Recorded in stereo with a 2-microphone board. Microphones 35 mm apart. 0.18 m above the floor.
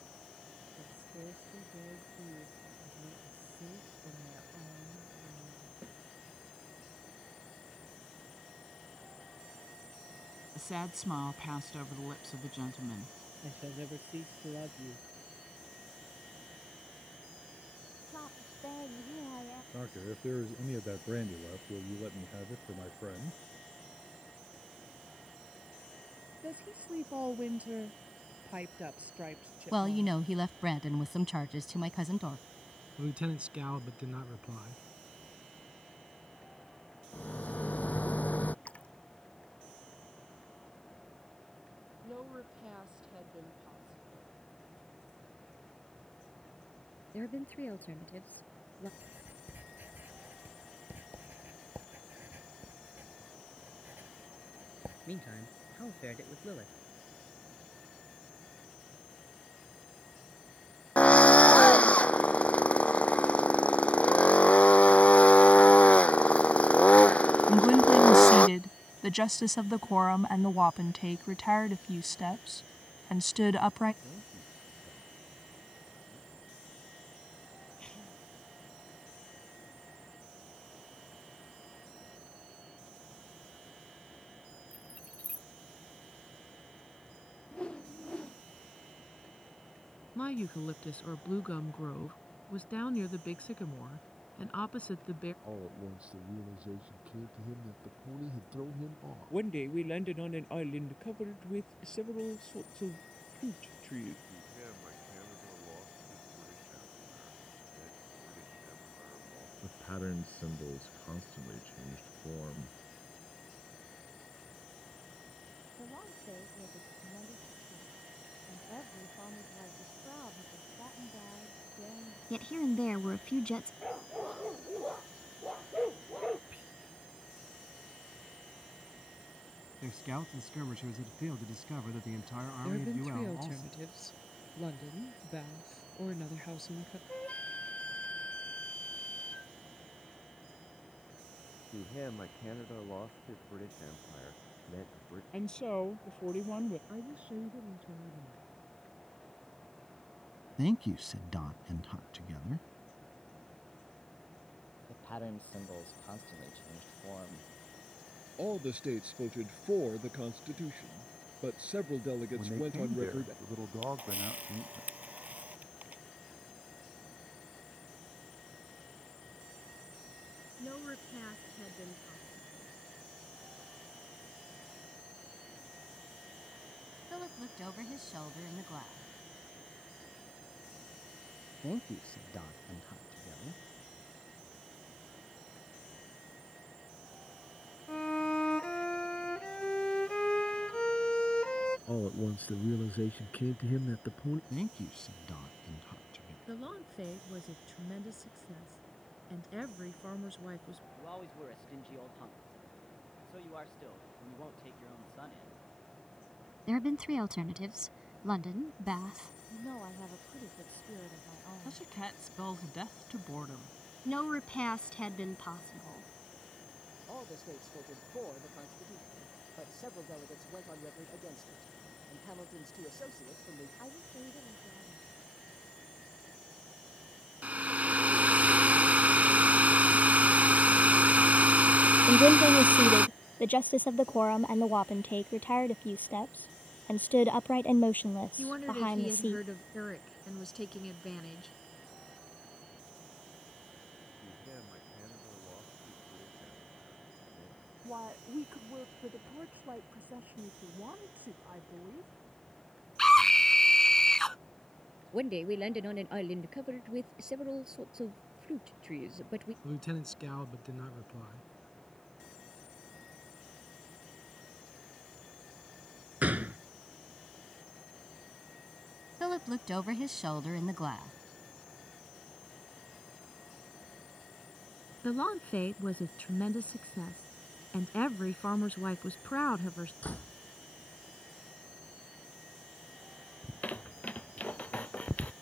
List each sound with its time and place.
0.8 s a woman speaking: 80° right
5.8 s a snare drum: 40° right (ahead or behind)
10.6 s a woman speaking: 10° right (ahead or behind)
13.4 s a man speaking: 60° right (ahead or behind)
18.0 s a woman speaking: 70° left (ahead or behind)
19.7 s a man speaking: 15° right (ahead or behind)
26.4 s a woman speaking: 45° right (ahead or behind)
29.7 s a woman speaking: 5° right (ahead or behind)
33.0 s a man speaking: 35° right (ahead or behind)
37.1 s a rattle: 50° left (ahead or behind)
38.6 s a splash: 40° left (ahead or behind)
42.0 s a woman speaking: 25° right (ahead or behind)
47.1 s a woman speaking: 55° left (ahead or behind)
49.0 s writing: 65° right (ahead or behind)
55.1 s a man speaking: 50° left (ahead or behind)
61.0 s a drill: 40° left (ahead or behind)
67.5 s a woman speaking: 5° left (ahead or behind)
74.0 s a man speaking: 55° right (ahead or behind)
77.8 s a cough: 25° left (ahead or behind)
84.7 s keys jangling: 45° left (ahead or behind)
87.5 s a whoosh: 30° left (ahead or behind)
90.2 s a woman speaking: 40° left (ahead or behind)
95.4 s a man speaking: 40° right (ahead or behind)
99.3 s a woman speaking: 20° left (ahead or behind)
104.3 s a man speaking: 55° right (ahead or behind)
109.6 s a man speaking: 50° left (ahead or behind)
115.8 s a woman speaking: 30° left (ahead or behind)
122.3 s a woman speaking: 30° left (ahead or behind)
123.8 s a dog barking: 10° left (ahead or behind)
126.5 s whispering: 50° right (ahead or behind)
129.8 s a man speaking: 25° right (ahead or behind)
132.6 s a woman speaking: 5° left (ahead or behind)
137.1 s a flute: 40° left (ahead or behind)
141.7 s a man speaking: 80° left
145.3 s a woman speaking: 25° left (ahead or behind)
146.9 s a woman speaking: 40° right (ahead or behind)
150.6 s a man speaking: 5° right (ahead or behind)
154.9 s a man speaking: 45° left (ahead or behind)
158.4 s a man speaking: 40° right (ahead or behind)
162.3 s a man speaking: 75° right (ahead or behind)
163.8 s a camera shutter: 50° right (ahead or behind)
170.6 s a woman speaking: 50° left (ahead or behind)
177.1 s a woman speaking: 5° right (ahead or behind)
181.6 s a man speaking: 35° left (ahead or behind)
187.9 s a violin: 30° left (ahead or behind)
191.9 s a man speaking: 55° left (ahead or behind)
194.5 s a man speaking: 20° left (ahead or behind)
196.5 s a woman speaking: 5° right (ahead or behind)
200.9 s a man speaking: 20° left (ahead or behind)
206.7 s a woman speaking: 25° right (ahead or behind)
209.5 s a woman speaking: 55° left (ahead or behind)
211.7 s a woman speaking: 20° left (ahead or behind)
214.1 s a woman speaking: 35° left (ahead or behind)
217.1 s a man speaking: 15° left (ahead or behind)
223.8 s a woman speaking: 50° left (ahead or behind)
227.4 s a hair dryer: 50° right (ahead or behind)
232.1 s a woman speaking: 60° left (ahead or behind)
238.4 s a woman speaking: 10° left (ahead or behind)
244.2 s a man speaking: 30° right (ahead or behind)
247.8 s a woman speaking: 55° right (ahead or behind)
253.0 s a scream: 15° left (ahead or behind)
255.1 s a woman speaking: 20° right (ahead or behind)
259.6 s a man speaking: 15° left (ahead or behind)
266.2 s a gunshot: 55° right (ahead or behind)
269.2 s a woman speaking: 10° right (ahead or behind)
275.0 s a woman speaking: 50° left (ahead or behind)
280.0 s a door slam: 50° left (ahead or behind)
283.4 s a squeak: 45° left (ahead or behind)